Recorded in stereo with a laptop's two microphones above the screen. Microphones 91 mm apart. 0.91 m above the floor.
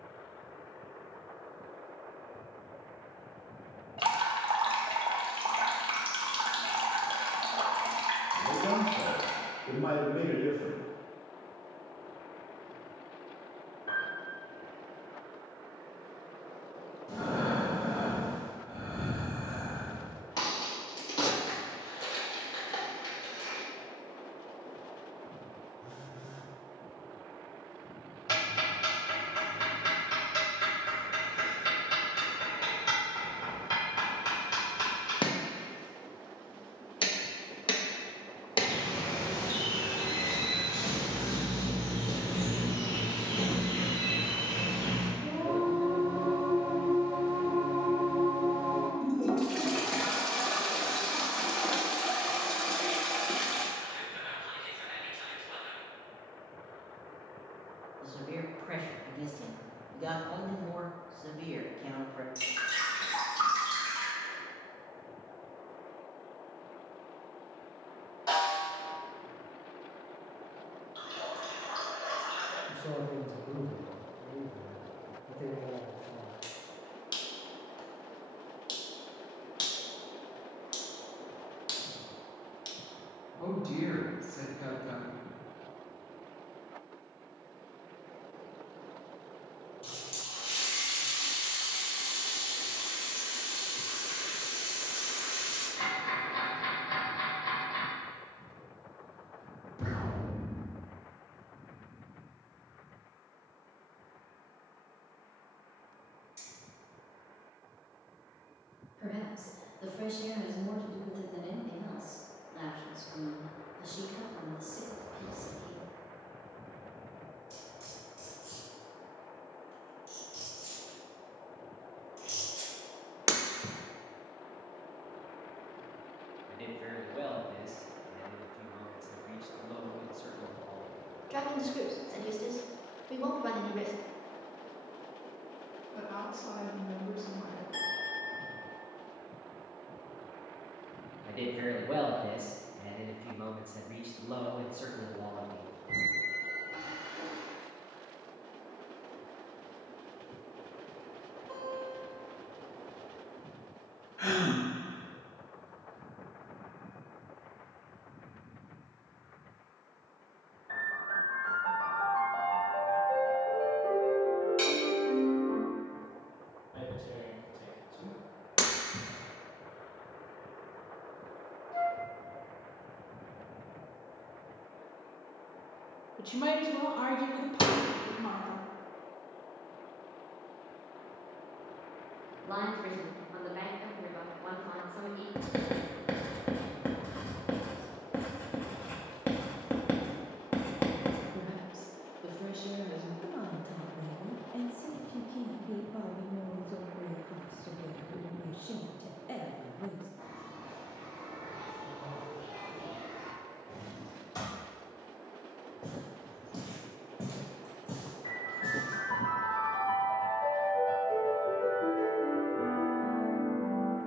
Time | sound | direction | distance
4.0 | dripping | 70° right (ahead or behind) | 0.6 m
8.3 | a man speaking | 40° left (ahead or behind) | 1.6 m
13.9 | a piano | 55° left (ahead or behind) | 1.9 m
17.1 | breathing | 40° left (ahead or behind) | 0.9 m
20.4 | a crack | 50° left (ahead or behind) | 1.3 m
25.8 | a phone buzzing | 10° left (ahead or behind) | 0.5 m
28.3 | ticking | 45° left (ahead or behind) | 1.6 m
35.2 | chopping | 65° left (ahead or behind) | 0.6 m
38.6 | a bird | 35° left (ahead or behind) | 1.1 m
45.2 | singing | 20° right (ahead or behind) | 0.7 m
49.0 | a toilet flushing | 5° left (ahead or behind) | 0.7 m
53.8 | whispering | 15° right (ahead or behind) | 0.9 m
58.0 | a man speaking | 10° right (ahead or behind) | 0.7 m
62.4 | dripping | 60° left (ahead or behind) | 1.8 m
68.3 | a snare drum | 45° left (ahead or behind) | 1.6 m
71.0 | a running tap | 45° left (ahead or behind) | 1.3 m
72.7 | a man speaking | 25° left (ahead or behind) | 0.6 m
76.4 | a finger snap | 50° left (ahead or behind) | 0.5 m
83.4 | a woman speaking | 40° left (ahead or behind) | 1.5 m
89.8 | a running tap | 80° left | 0.8 m
95.8 | ticking | 50° left (ahead or behind) | 1.3 m
99.8 | an explosion | 45° left (ahead or behind) | 1.3 m
106.4 | keys jangling | 30° right (ahead or behind) | 1.1 m
109.0 | a woman speaking | 15° left (ahead or behind) | 1.7 m
114.9 | a cupboard door | 65° right (ahead or behind) | 0.9 m
117.5 | cutlery clinking | 30° left (ahead or behind) | 2.0 m
123.3 | breaking glass | 35° right (ahead or behind) | 0.6 m
126.5 | a man speaking | 5° left (ahead or behind) | 0.7 m
131.3 | a woman speaking | 5° left (ahead or behind) | 1.0 m
135.9 | a woman speaking | 60° left (ahead or behind) | 1.5 m
137.7 | a clink | 25° left (ahead or behind) | 1.7 m
141.3 | a man speaking | 20° right (ahead or behind) | 0.6 m
145.9 | a squeak | 45° right (ahead or behind) | 0.9 m
151.5 | a guitar | 25° left (ahead or behind) | 1.8 m
154.2 | a gasp | 30° left (ahead or behind) | 0.8 m
160.7 | a piano | 80° left | 1.7 m
164.6 | a bell | 15° left (ahead or behind) | 0.7 m
166.7 | tearing paper | 60° left (ahead or behind) | 1.9 m
168.6 | breaking glass | 55° left (ahead or behind) | 1.6 m
171.7 | a flute | 50° left (ahead or behind) | 1.0 m
176.2 | a woman speaking | 55° left (ahead or behind) | 0.7 m
177.6 | a door slam | 60° left (ahead or behind) | 0.6 m
182.4 | a woman speaking | 20° right (ahead or behind) | 0.7 m
185.3 | writing | 25° left (ahead or behind) | 0.7 m
191.3 | a woman speaking | 50° right (ahead or behind) | 0.6 m
193.2 | a woman speaking | 20° left (ahead or behind) | 0.5 m
200.2 | a bell | 25° right (ahead or behind) | 0.9 m
203.7 | a drawer | 40° left (ahead or behind) | 0.9 m
205.8 | footsteps | 50° left (ahead or behind) | 1.8 m
208.2 | a piano | 55° left (ahead or behind) | 1.6 m